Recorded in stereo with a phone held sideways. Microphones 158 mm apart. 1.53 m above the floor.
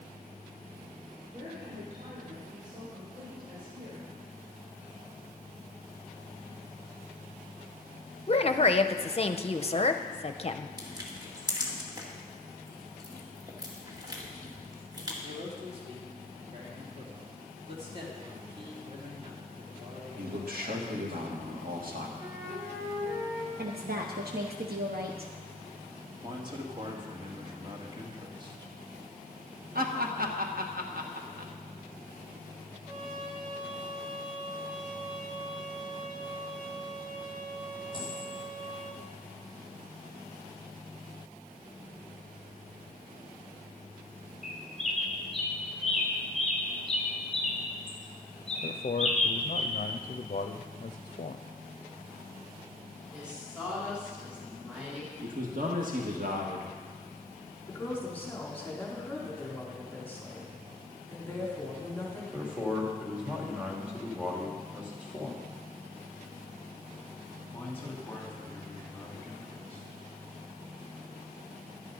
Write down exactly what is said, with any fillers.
Where can retirement be so complete as here? We're in a hurry if it's the same to you, sir, said Kim. He looked sharply upon all sides. And it's that which makes the deal right. Wine set acquired for him with dramatic interest. Therefore, it is not united to the body as its form. His sawdust is mighty. Which was done as he desired. The girls themselves had never heard that their mother had been slain, and therefore knew nothing. Therefore, it is not united to the body as its form. Wine set acquired for him with dramatic interest.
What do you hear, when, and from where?
1.3 s a woman speaking: 55° right (ahead or behind), 4.5 m; by 4.1 s 60° right (ahead or behind), 6.5 m
8.3 s a woman speaking: 40° left (ahead or behind), 0.7 m
10.8 s crushing: 25° right (ahead or behind), 2 m
15.2 s a man speaking: 35° right (ahead or behind), 3 m
20.2 s a man speaking: 75° right (ahead or behind), 2 m
22.2 s a flute: 15° right (ahead or behind), 4.5 m
23.6 s a woman speaking: 80° right, 0.9 m
26.2 s a man speaking: 30° right (ahead or behind), 1.9 m
29.8 s laughter: 70° right (ahead or behind), 1.7 m
32.9 s a trumpet: 60° right (ahead or behind), 1.8 m
37.9 s a dropped coin: 30° right (ahead or behind), 4.5 m
44.4 s a bird: centre (ahead or behind), 3 m
48.6 s a man speaking: 55° left (ahead or behind), 0.5 m
53.1 s a woman speaking: 10° right (ahead or behind), 4.5 m
55.2 s a man speaking: 60° right (ahead or behind), 1.5 m
57.7 s a woman speaking: 10° left (ahead or behind), 3.5 m
62.3 s a man speaking: 10° right (ahead or behind), 3 m
67.5 s a man speaking: 10° left (ahead or behind), 3.5 m